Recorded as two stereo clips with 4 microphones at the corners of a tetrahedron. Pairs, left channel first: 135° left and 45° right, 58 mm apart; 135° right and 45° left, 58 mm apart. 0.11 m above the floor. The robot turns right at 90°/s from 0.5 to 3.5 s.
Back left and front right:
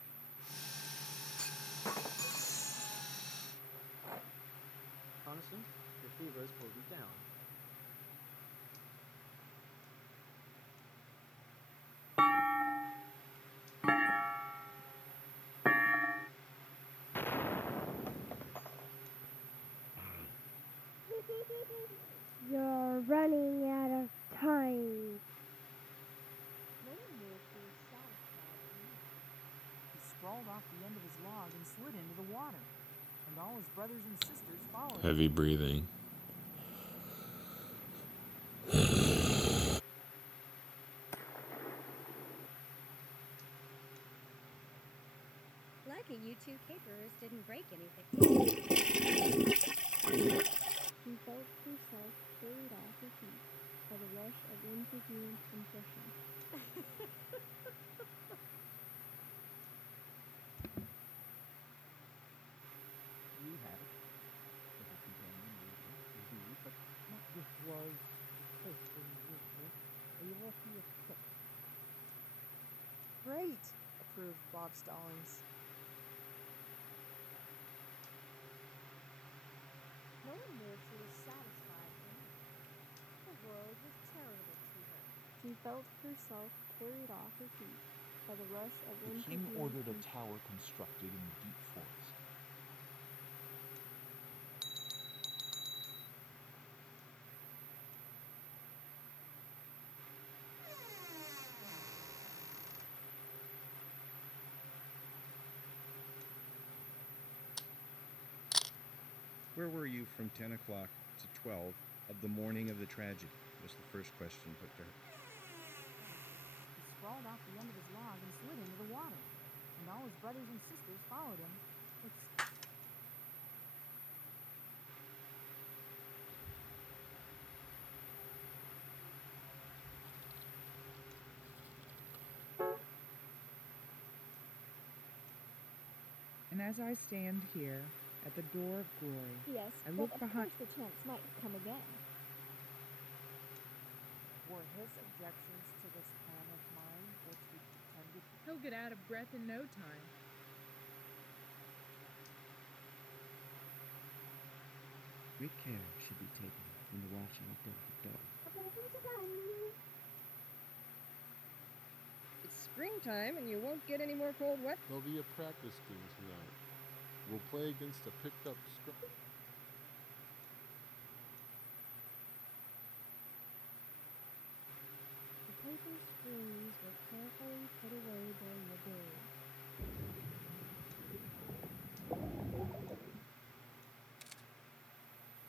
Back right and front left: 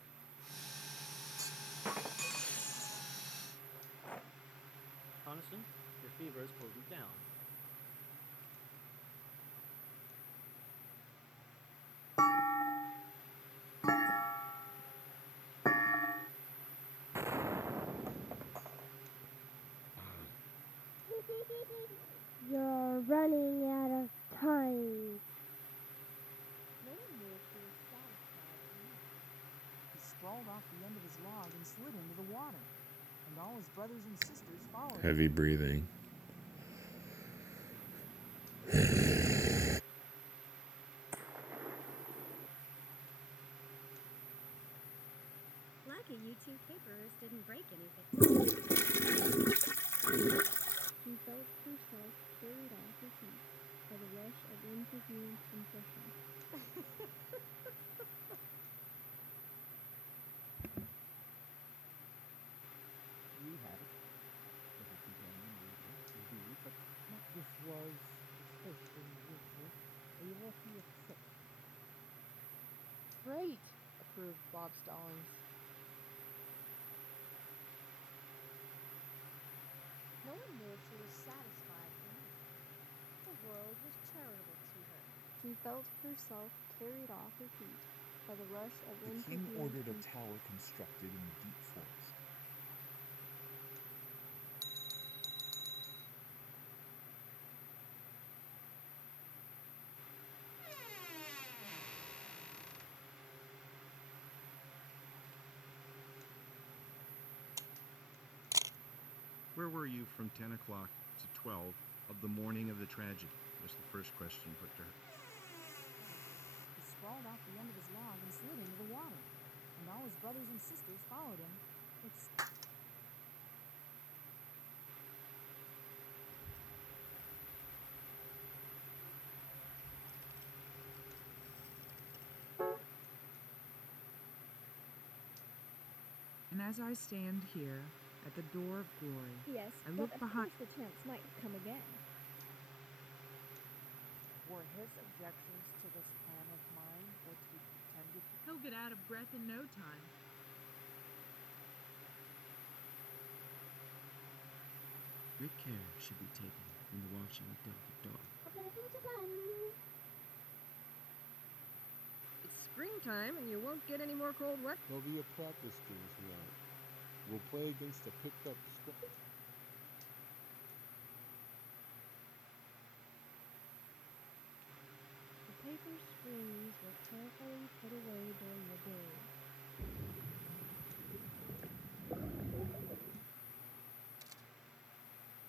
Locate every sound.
1.4 s a clunk: 55° left; by 3.1 s 150° right
3.8 s a rattle: 65° right
5.2 s a man speaking: 40° right
12.2 s a clunk: 115° right
17.1 s a gunshot: 80° left
20.0 s a child speaking: 85° right
26.8 s a woman speaking: 15° right
29.9 s a woman speaking: 130° right
34.2 s breathing: 40° left
41.1 s a gunshot: 95° left
45.9 s a woman speaking: 155° right
48.1 s a toilet flushing: 115° right
51.0 s a woman speaking: 10° right
56.5 s a giggle: 80° left
60.6 s an alarm: 105° left
63.3 s a man speaking: 15° left
67.3 s a man speaking: 10° left
73.2 s a woman speaking: 20° right
80.2 s a woman speaking: 135° left
85.4 s a woman speaking: 60° right
89.0 s a man speaking: 115° right
94.6 s a bell: 35° left
100.6 s a squeak: 60° right
107.6 s a camera shutter: 50° left
109.6 s a man speaking: 165° right
115.0 s a squeak: 95° right
116.8 s a woman speaking: 100° right
122.4 s breaking glass: 55° left
126.3 s a child speaking: 10° left
132.6 s a piano: 5° right
136.5 s a woman speaking: 75° right
139.5 s a woman speaking: straight ahead
144.4 s a woman speaking: 20° right
148.5 s a woman speaking: 115° right
155.4 s a man speaking: 160° left
158.4 s singing: 125° left
162.4 s a woman speaking: 175° right
164.9 s a man speaking: 40° left
169.0 s a cowbell: 145° left
175.5 s a woman speaking: 160° left
179.8 s a splash: 5° left
184.2 s a camera shutter: 45° left